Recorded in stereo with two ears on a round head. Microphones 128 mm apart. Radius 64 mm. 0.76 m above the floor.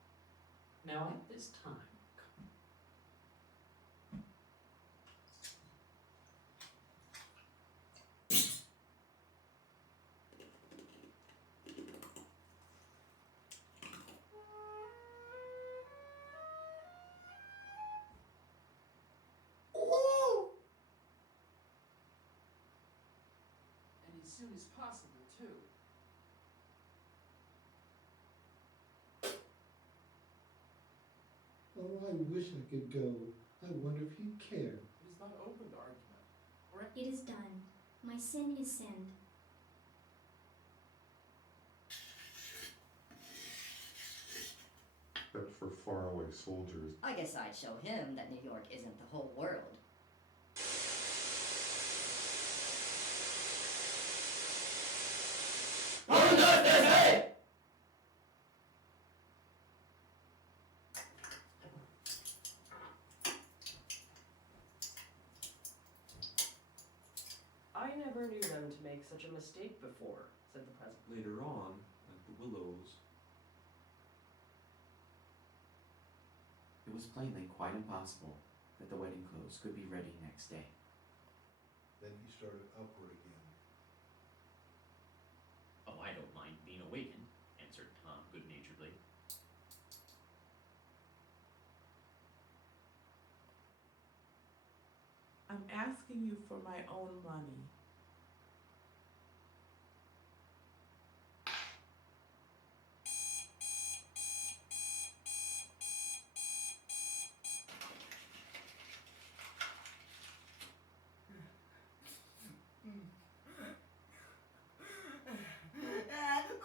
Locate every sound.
0.8 s a man speaking: 30° right (ahead or behind), 1.5 m
2.4 s a whoosh: 15° right (ahead or behind), 0.9 m
5.1 s footsteps: 25° left (ahead or behind), 1.1 m; by 8.1 s 15° right (ahead or behind), 1.0 m
8.3 s a clunk: 45° left (ahead or behind), 1.0 m
10.3 s chewing: 50° left (ahead or behind), 0.5 m
14.3 s a flute: 30° right (ahead or behind), 1.3 m
18.1 s writing: 40° left (ahead or behind), 0.6 m
19.7 s a bird: 25° right (ahead or behind), 1.2 m
24.0 s a woman speaking: 55° right (ahead or behind), 1.4 m
29.2 s a snare drum: 40° right (ahead or behind), 1.4 m
31.8 s a man speaking: 15° right (ahead or behind), 1.0 m
35.0 s a man speaking: 15° right (ahead or behind), 0.9 m
37.0 s a woman speaking: 65° right (ahead or behind), 0.9 m
41.9 s writing: 10° left (ahead or behind), 0.6 m
45.3 s a man speaking: 10° left (ahead or behind), 0.7 m
47.0 s a woman speaking: 45° left (ahead or behind), 0.5 m
50.6 s a hiss: 20° right (ahead or behind), 0.7 m
56.1 s a shout: 45° right (ahead or behind), 0.6 m
60.9 s crushing: 40° left (ahead or behind), 1.5 m
67.7 s a woman speaking: centre (ahead or behind), 1.0 m
71.0 s a man speaking: 25° left (ahead or behind), 0.5 m
76.9 s a man speaking: 15° right (ahead or behind), 0.6 m
82.0 s a man speaking: 30° right (ahead or behind), 1.5 m
85.9 s a man speaking: 5° left (ahead or behind), 0.8 m
89.3 s a clink: 20° right (ahead or behind), 1.1 m
95.5 s a woman speaking: centre (ahead or behind), 0.7 m
101.5 s a dropped coin: 10° left (ahead or behind), 0.5 m
103.0 s an alarm clock: 45° left (ahead or behind), 0.6 m
107.7 s crumpling: 50° right (ahead or behind), 0.8 m
111.3 s crying: 10° left (ahead or behind), 0.5 m